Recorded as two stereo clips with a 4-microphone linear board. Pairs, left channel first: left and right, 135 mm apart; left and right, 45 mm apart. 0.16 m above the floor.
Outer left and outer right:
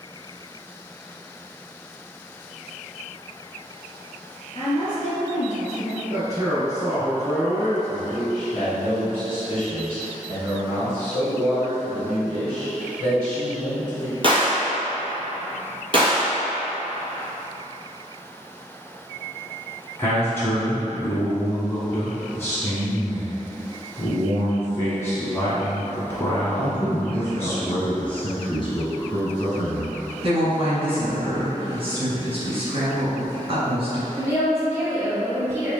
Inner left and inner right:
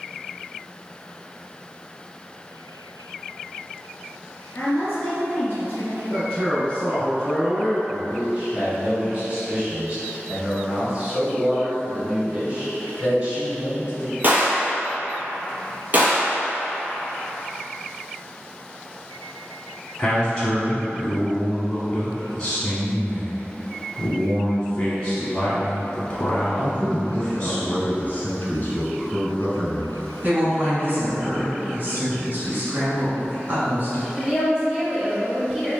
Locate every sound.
4.5 s a woman speaking: 35° left (ahead or behind), 2.0 m
6.1 s a man speaking: 20° right (ahead or behind), 2.0 m
7.9 s a man speaking: 20° right (ahead or behind), 1.8 m
14.2 s a gunshot: 40° right (ahead or behind), 1.1 m
20.0 s a man speaking: 20° left (ahead or behind), 1.0 m
26.6 s a man speaking: 40° left (ahead or behind), 1.6 m
30.2 s a woman speaking: 40° right (ahead or behind), 2.0 m
34.2 s a woman speaking: 20° right (ahead or behind), 1.4 m